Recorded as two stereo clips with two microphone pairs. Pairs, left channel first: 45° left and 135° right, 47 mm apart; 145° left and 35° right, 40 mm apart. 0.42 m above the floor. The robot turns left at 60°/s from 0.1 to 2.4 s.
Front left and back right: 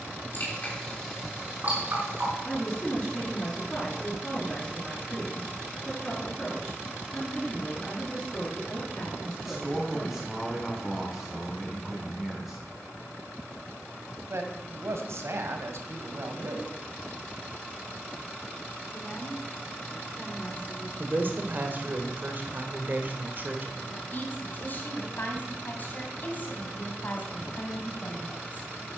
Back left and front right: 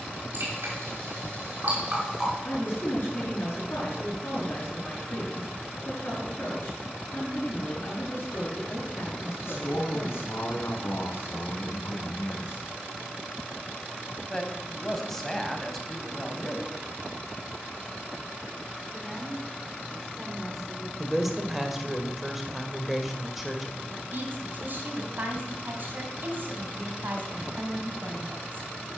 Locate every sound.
0.3 s dripping: straight ahead, 6 m; by 2.3 s 120° right, 6 m
2.4 s a woman speaking: 120° left, 5 m
9.4 s a man speaking: 140° left, 4.5 m
14.3 s a man speaking: 135° right, 2 m
18.9 s a woman speaking: 45° left, 1.5 m
21.0 s a woman speaking: 120° right, 1.8 m
23.9 s a woman speaking: 5° right, 3 m